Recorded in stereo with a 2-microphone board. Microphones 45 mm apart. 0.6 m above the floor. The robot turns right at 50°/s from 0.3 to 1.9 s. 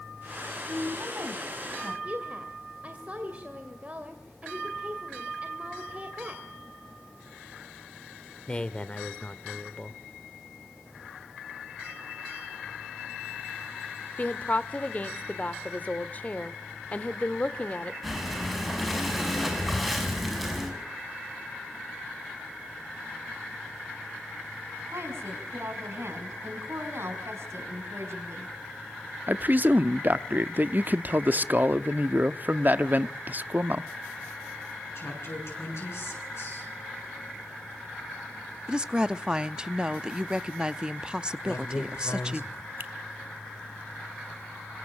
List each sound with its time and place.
0.7 s a woman speaking: 115° right, 5 m; by 1.9 s 50° right, 5 m
2.0 s a woman speaking: 35° right (ahead or behind), 2.5 m
8.5 s a man speaking: 25° left (ahead or behind), 1.5 m
14.2 s a woman speaking: 35° left (ahead or behind), 1.4 m
18.0 s breathing: 5° right (ahead or behind), 6 m
24.9 s a woman speaking: 75° right (ahead or behind), 6.5 m
29.3 s a man speaking: 40° right (ahead or behind), 0.7 m
35.0 s a woman speaking: 70° left (ahead or behind), 9 m
38.7 s a woman speaking: 20° right (ahead or behind), 0.6 m
41.4 s a man speaking: 65° left (ahead or behind), 2.5 m
42.8 s a finger snap: 50° right (ahead or behind), 1.7 m